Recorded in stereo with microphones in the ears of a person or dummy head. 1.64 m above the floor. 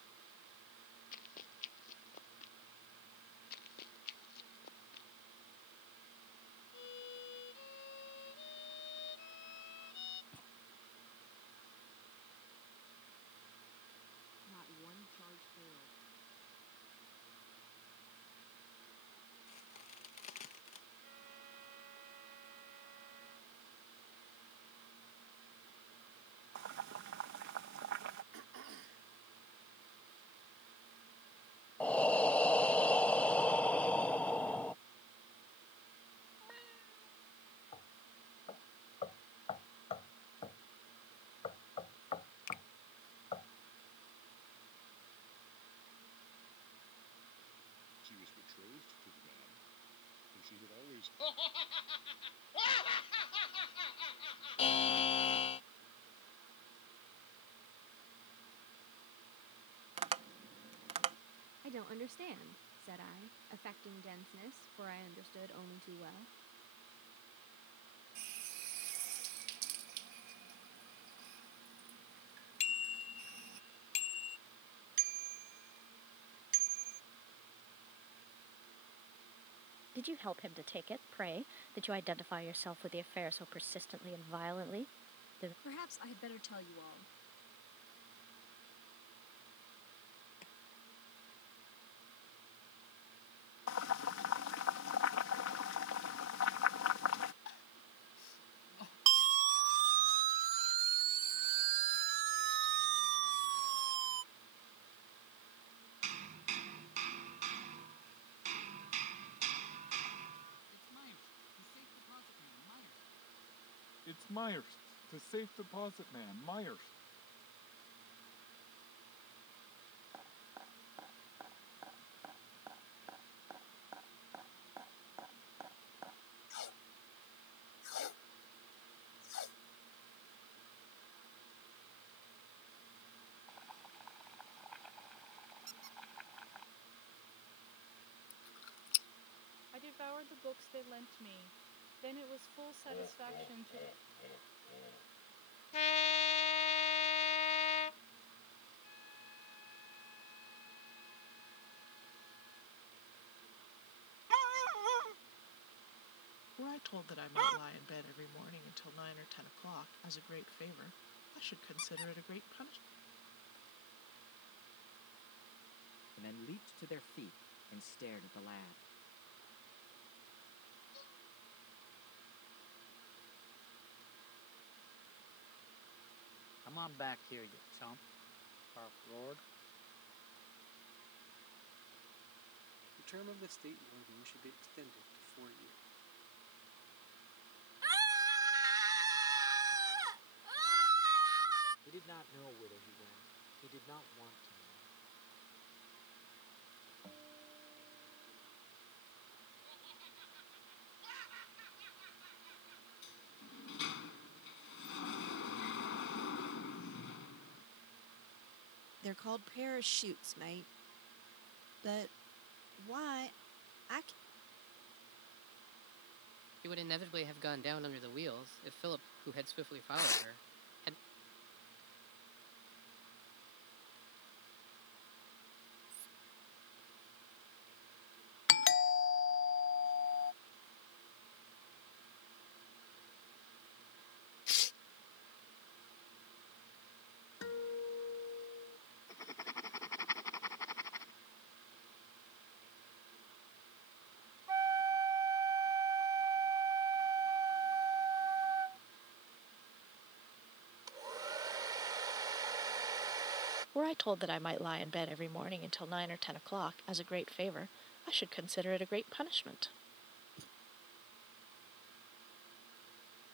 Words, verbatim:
She was betrothed to the man, and she had always... I don't understand, said I, affecting denseness, for I understood only too well. Did you help him to take it, pray? Did you identify yourself with the affair so persistently and violently? The Perhaps I had better tell you all. It's Myers, the safe deposit man, Myers. I devoured the books they lent me. Then it was full satisfaction to... Were I told that I might lie in bed every morning until nine or ten o'clock as a great favor, I should consider it a great punishment. The men leaped to their feet and stared at the lad. Come on back here, you chump, Park roared. The term of the state warden should be extended to four years. He did not know whither he went. He did not want to know. They're called parachutes, mate. But why? I can't. He would inevitably have gone down under the wheels if Philip, who had swiftly followed her, had... Were I told that I might lie in bed every morning until nine or ten o'clock as a great favor, I should consider it a great punishment.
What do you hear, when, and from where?
1.1 s running footsteps: 50° left (ahead or behind); by 2.5 s 45° left (ahead or behind)
3.5 s running footsteps: 55° left (ahead or behind); by 5.1 s 60° left (ahead or behind)
6.7 s a violin: 65° left (ahead or behind)
10.3 s a thud: 10° left (ahead or behind)
14.5 s a woman speaking: 10° left (ahead or behind)
19.5 s a crack: 40° left (ahead or behind)
21.0 s a trumpet: 50° right (ahead or behind)
26.6 s boiling: 65° right (ahead or behind)
28.3 s throat clearing: 75° right (ahead or behind)
31.8 s breathing: 10° left (ahead or behind)
36.4 s a cat meowing: 5° right (ahead or behind)
37.7 s knocking: 30° left (ahead or behind)
42.5 s a finger snap: 50° left (ahead or behind)
48.0 s a man speaking: 30° right (ahead or behind)
51.2 s laughter: 30° left (ahead or behind)
54.6 s a buzzer: 30° left (ahead or behind)
60.0 s tapping: 25° right (ahead or behind)
61.6 s a woman speaking: 55° right (ahead or behind)
68.2 s a running tap: 55° right (ahead or behind)
72.6 s a bicycle bell: 40° left (ahead or behind)
75.0 s a bicycle bell: 50° right (ahead or behind)
80.0 s a woman speaking: 10° right (ahead or behind)
85.6 s a woman speaking: 70° left (ahead or behind)
90.4 s chopping: 35° left (ahead or behind)
93.7 s boiling: 80° left
97.5 s crying: 65° left (ahead or behind)
99.1 s a siren: 45° right (ahead or behind); by 104.2 s 70° right (ahead or behind)
106.0 s hammering: 45° right (ahead or behind)
110.7 s a man speaking: 75° left (ahead or behind)
114.1 s a man speaking: 20° left (ahead or behind)
120.1 s dripping: 15° right (ahead or behind)
126.5 s tape being pulled: 65° left (ahead or behind)
133.5 s boiling: centre (ahead or behind)
135.7 s a squeak: 45° right (ahead or behind)
138.3 s chewing: 70° left (ahead or behind)
139.7 s a woman speaking: 30° right (ahead or behind)
142.8 s laughter: 45° left (ahead or behind)
145.7 s a trumpet: 35° left (ahead or behind)
148.8 s a flute: 65° left (ahead or behind)
154.3 s a dog barking: 75° right (ahead or behind)
156.6 s a woman speaking: 75° left (ahead or behind)
161.8 s a squeak: 30° left (ahead or behind)
166.2 s a man speaking: 60° left (ahead or behind)
170.9 s a violin: 60° left (ahead or behind)
176.7 s a man speaking: 20° left (ahead or behind)
183.0 s a man speaking: 55° right (ahead or behind)
187.8 s a scream: 20° right (ahead or behind)
191.8 s a man speaking: 15° left (ahead or behind)
197.0 s a guitar: 15° right (ahead or behind)
199.7 s laughter: 85° right
203.0 s a sliding door: 70° left (ahead or behind)
209.0 s a woman speaking: 70° right (ahead or behind)
216.6 s a man speaking: 60° right (ahead or behind)
219.9 s tearing paper: 15° left (ahead or behind)
225.9 s cutlery clinking: 75° right (ahead or behind)
228.5 s a doorbell: 55° left (ahead or behind)
234.5 s tearing paper: 65° left (ahead or behind)
237.4 s a guitar: 80° left
239.1 s writing: 15° left (ahead or behind)
244.5 s a flute: 20° right (ahead or behind)
250.9 s a hair dryer: 20° right (ahead or behind)
253.8 s a woman speaking: 5° right (ahead or behind)
260.4 s a thud: 55° right (ahead or behind)